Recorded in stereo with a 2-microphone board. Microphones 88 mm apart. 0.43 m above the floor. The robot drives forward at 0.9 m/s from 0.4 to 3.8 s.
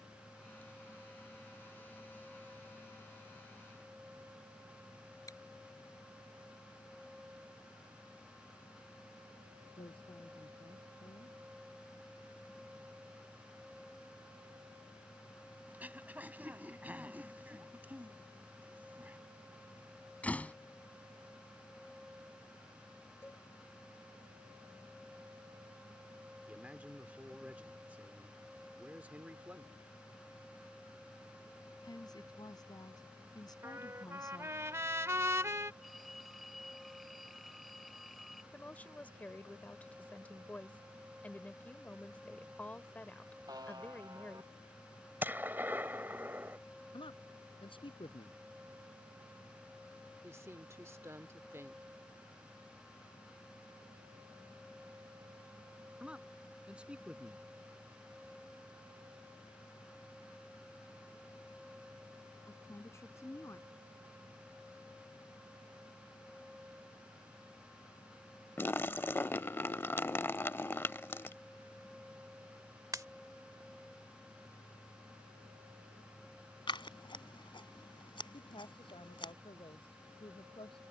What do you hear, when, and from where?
5.3 s chewing: 40° left (ahead or behind)
9.8 s a man speaking: 70° left (ahead or behind)
15.7 s throat clearing: 20° right (ahead or behind)
20.2 s a door slam: 15° left (ahead or behind)
23.2 s a cowbell: 25° left (ahead or behind)
26.5 s a man speaking: 15° right (ahead or behind)
31.8 s a woman speaking: 50° left (ahead or behind)
33.6 s a trumpet: 30° right (ahead or behind)
35.8 s a phone ringing: centre (ahead or behind)
38.5 s a woman speaking: 20° left (ahead or behind)
43.5 s a buzzer: 45° right (ahead or behind)
45.2 s a gunshot: 20° right (ahead or behind)
46.9 s a man speaking: 80° left
50.2 s a woman speaking: 30° right (ahead or behind)
56.0 s a man speaking: 15° right (ahead or behind)
62.5 s a woman speaking: 30° left (ahead or behind)
68.6 s a splash: 25° left (ahead or behind)
72.9 s a pop: 40° right (ahead or behind)
76.7 s scissors: 70° left (ahead or behind)
78.3 s a woman speaking: 75° left (ahead or behind)